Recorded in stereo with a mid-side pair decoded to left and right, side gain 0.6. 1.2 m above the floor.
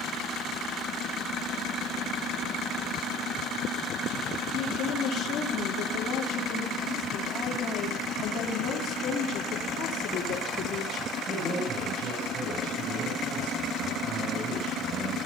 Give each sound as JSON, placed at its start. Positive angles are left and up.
{"t": 4.5, "sound": "a woman speaking", "azimuth_deg": 55, "distance_m": 3.0}
{"t": 11.3, "sound": "a man speaking", "azimuth_deg": -60, "distance_m": 7.5}